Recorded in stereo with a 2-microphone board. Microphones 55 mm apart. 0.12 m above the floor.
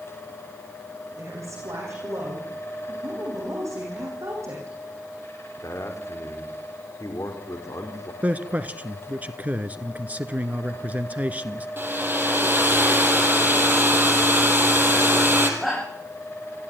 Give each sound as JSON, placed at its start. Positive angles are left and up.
{"t": 1.2, "sound": "a woman speaking", "side_deg": -65, "distance_m": 8.0}
{"t": 5.6, "sound": "a man speaking", "side_deg": 75, "distance_m": 5.5}
{"t": 8.2, "sound": "a man speaking", "side_deg": -30, "distance_m": 1.4}
{"t": 11.8, "sound": "a hair dryer", "side_deg": -40, "distance_m": 4.0}
{"t": 15.6, "sound": "a shout", "side_deg": 0, "distance_m": 8.5}